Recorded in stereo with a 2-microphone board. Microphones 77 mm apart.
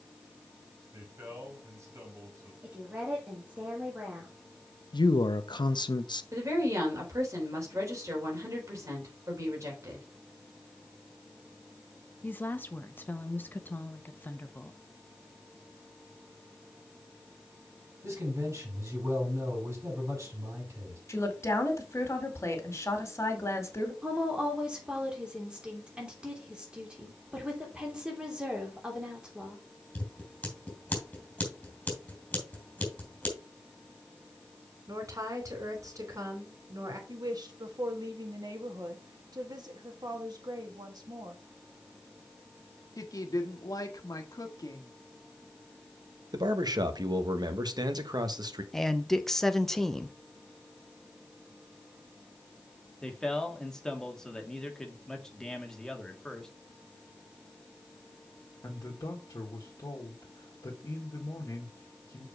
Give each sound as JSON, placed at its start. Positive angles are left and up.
{"t": 0.9, "sound": "a man speaking", "side_deg": -35, "distance_m": 5.0}
{"t": 2.6, "sound": "a woman speaking", "side_deg": -20, "distance_m": 2.0}
{"t": 4.9, "sound": "a man speaking", "side_deg": 75, "distance_m": 0.7}
{"t": 6.3, "sound": "a woman speaking", "side_deg": -40, "distance_m": 3.5}
{"t": 12.2, "sound": "a woman speaking", "side_deg": 25, "distance_m": 1.1}
{"t": 18.0, "sound": "a man speaking", "side_deg": -35, "distance_m": 5.0}
{"t": 21.1, "sound": "a woman speaking", "side_deg": 35, "distance_m": 2.0}
{"t": 24.0, "sound": "a woman speaking", "side_deg": -10, "distance_m": 3.0}
{"t": 29.9, "sound": "scissors", "side_deg": 15, "distance_m": 3.0}
{"t": 34.9, "sound": "a woman speaking", "side_deg": -50, "distance_m": 3.0}
{"t": 37.1, "sound": "a woman speaking", "side_deg": -60, "distance_m": 2.0}
{"t": 43.0, "sound": "a woman speaking", "side_deg": 50, "distance_m": 1.3}
{"t": 46.3, "sound": "a man speaking", "side_deg": -60, "distance_m": 1.1}
{"t": 48.7, "sound": "a man speaking", "side_deg": 5, "distance_m": 0.7}
{"t": 53.0, "sound": "a man speaking", "side_deg": 10, "distance_m": 1.7}
{"t": 58.6, "sound": "a man speaking", "side_deg": 55, "distance_m": 1.5}